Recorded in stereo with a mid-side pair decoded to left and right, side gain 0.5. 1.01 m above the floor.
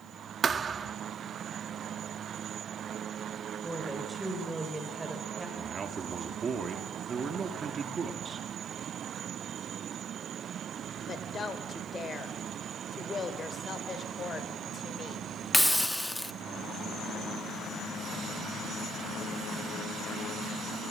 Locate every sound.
0.4 s a thud: 40° right, 0.9 m
3.6 s a woman speaking: 20° right, 4.5 m
5.6 s a man speaking: 40° right, 2.5 m
11.1 s a woman speaking: 35° left, 3.5 m
15.5 s a hiss: 5° left, 1.0 m